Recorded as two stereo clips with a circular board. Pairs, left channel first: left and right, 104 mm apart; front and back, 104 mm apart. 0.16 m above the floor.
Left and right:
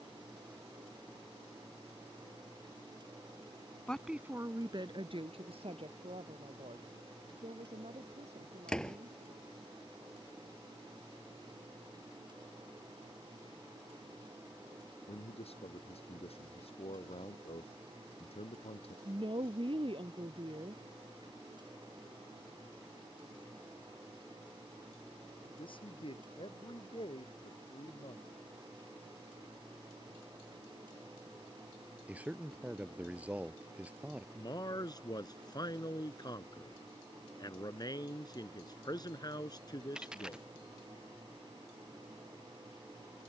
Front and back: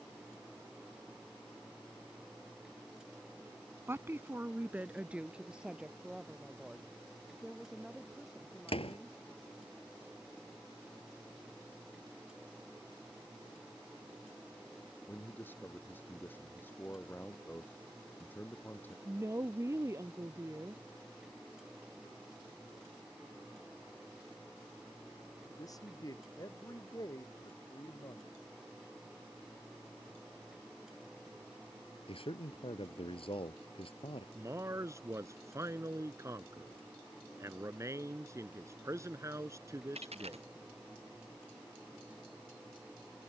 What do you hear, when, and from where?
3.9 s a woman speaking: 155° left; by 9.5 s 90° right
8.7 s a door slam: 10° left
15.1 s a man speaking: 70° left
19.1 s a woman speaking: 120° right
25.5 s a man speaking: 55° left
32.1 s a man speaking: 15° right
34.4 s a man speaking: 125° left
40.0 s a dropped coin: 175° right